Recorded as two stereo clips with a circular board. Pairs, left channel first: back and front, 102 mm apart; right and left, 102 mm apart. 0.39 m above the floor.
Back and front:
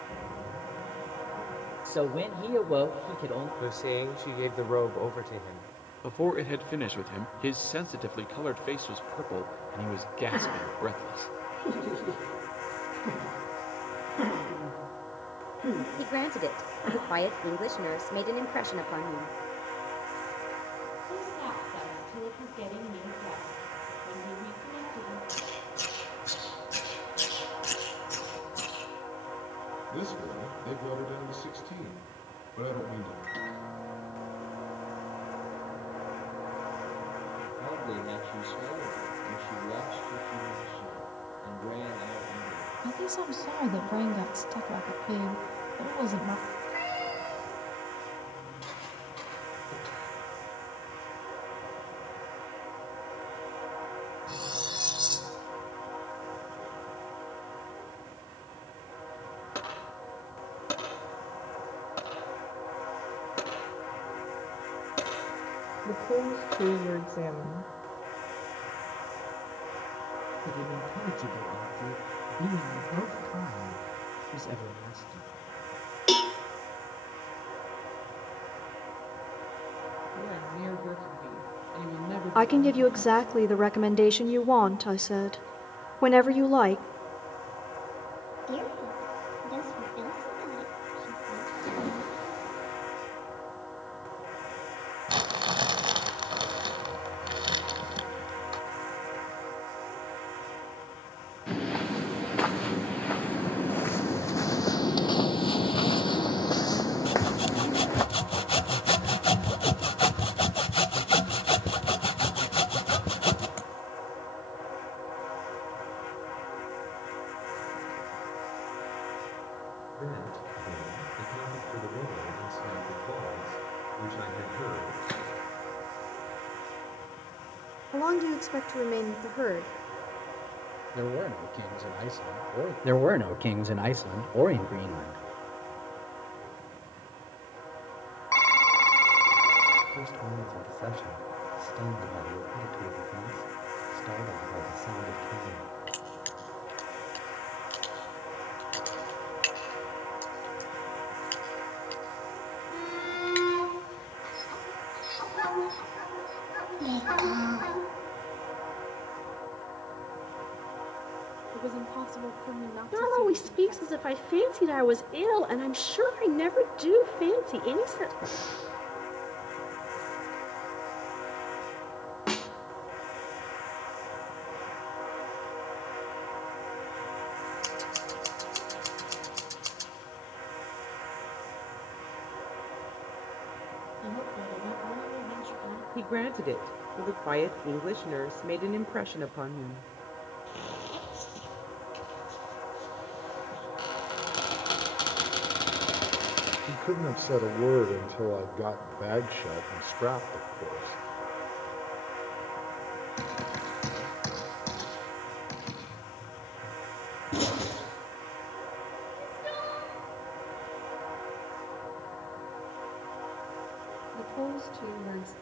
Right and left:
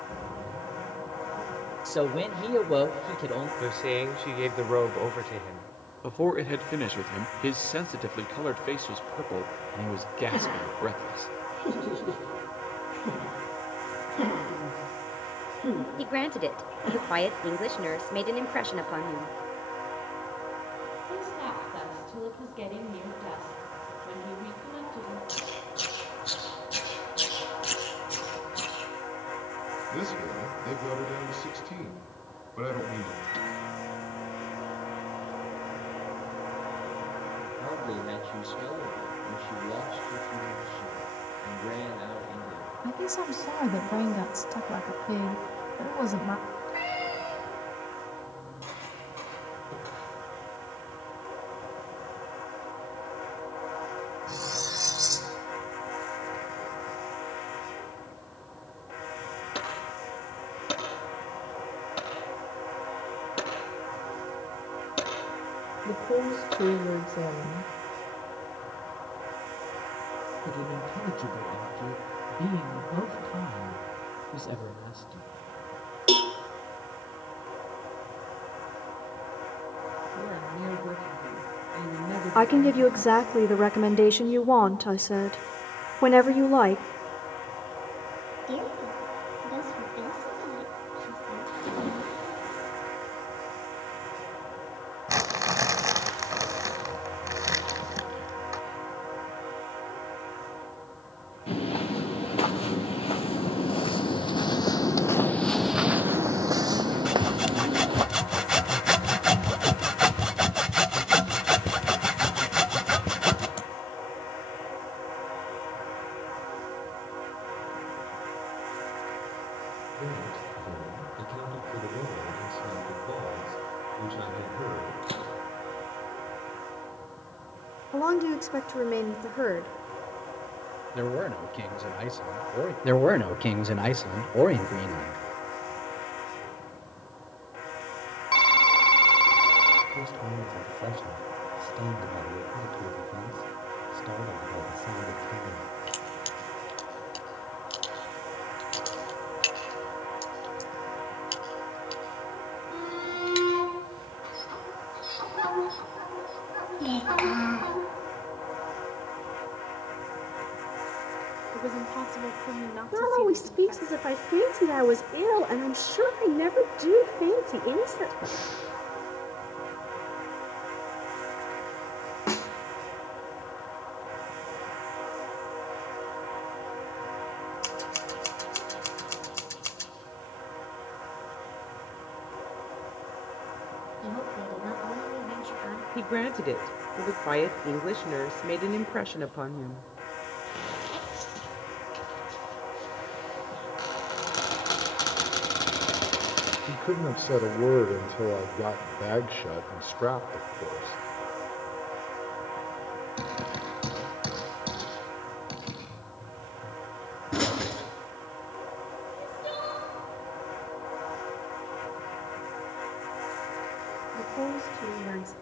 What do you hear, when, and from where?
0.1 s a splash: 120° right, 8 m
1.9 s a man speaking: 5° left, 1.5 m
3.6 s a man speaking: 160° left, 1.0 m
6.0 s a man speaking: 135° right, 0.8 m
10.3 s laughter: 110° right, 6 m
16.0 s a woman speaking: 160° right, 0.9 m
21.1 s a woman speaking: 170° left, 9.5 m
25.3 s chewing: 115° right, 6.5 m
29.9 s a man speaking: 175° left, 4 m
33.2 s a microwave: 75° right, 3.5 m
37.6 s a man speaking: 170° left, 6.5 m
42.8 s a woman speaking: 35° right, 2 m
46.5 s a cat meowing: 120° right, 10 m
48.2 s dishes clattering: 155° left, 9 m
54.3 s cutlery clinking: 35° left, 1.8 m
59.5 s a clunk: 120° right, 9.5 m
65.8 s a woman speaking: 110° right, 1.3 m
70.5 s a man speaking: 130° right, 4 m
76.1 s a cowbell: 90° left, 0.8 m
80.2 s a woman speaking: 140° left, 7.5 m
82.3 s a woman speaking: 115° right, 0.8 m
88.5 s a woman speaking: 135° left, 8.5 m
91.5 s a splash: 125° right, 6 m
95.1 s crumpling: 35° left, 1.8 m
101.5 s footsteps: 95° right, 2.5 m; by 108.0 s 115° left, 1.5 m
107.0 s sawing: 170° left, 1.0 m
113.6 s tapping: 115° right, 2 m
120.0 s a man speaking: 120° left, 6 m
125.0 s a gunshot: 100° left, 1.7 m
127.9 s a woman speaking: 135° right, 0.9 m
130.9 s a man speaking: 10° right, 1.0 m
132.8 s a man speaking: 25° right, 0.9 m
138.3 s typing on a keyboard: 120° right, 1.3 m
139.9 s a man speaking: 80° left, 2 m
145.9 s crushing: 110° right, 2 m
152.7 s a shout: 130° left, 6 m
156.8 s a child speaking: 20° right, 0.8 m
161.5 s a woman speaking: 5° left, 1.0 m
162.9 s a woman speaking: 70° left, 0.8 m
168.2 s breathing: 135° right, 9 m
172.3 s a snare drum: 100° right, 0.9 m
177.6 s scissors: 40° right, 2.0 m
184.0 s a woman speaking: 175° left, 6 m
185.9 s a woman speaking: 25° right, 0.8 m
190.5 s footsteps: 170° left, 8 m; by 193.7 s 170° right, 10 m
193.8 s a squeak: 140° right, 4 m
196.7 s a man speaking: 40° right, 1.3 m
203.2 s typing on a keyboard: 120° left, 7.5 m
205.9 s a pop: 175° right, 5.5 m
209.1 s crying: 110° right, 5.5 m
214.1 s a woman speaking: 150° right, 3 m